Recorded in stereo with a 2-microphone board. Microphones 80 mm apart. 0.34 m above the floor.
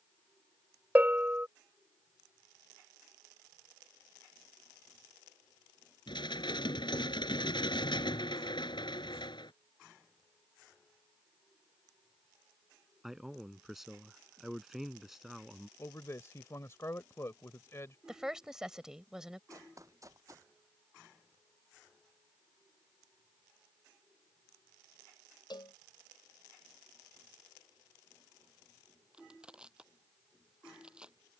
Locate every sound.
0.9 s a bell: 25° right (ahead or behind)
6.1 s dishes clattering: 75° left (ahead or behind)
13.0 s a man speaking: 5° right (ahead or behind)
15.8 s a man speaking: 40° left (ahead or behind)
18.1 s a woman speaking: 10° right (ahead or behind)
19.5 s running footsteps: 40° right (ahead or behind)
25.5 s a cowbell: 65° left (ahead or behind)
29.1 s crushing: 10° right (ahead or behind)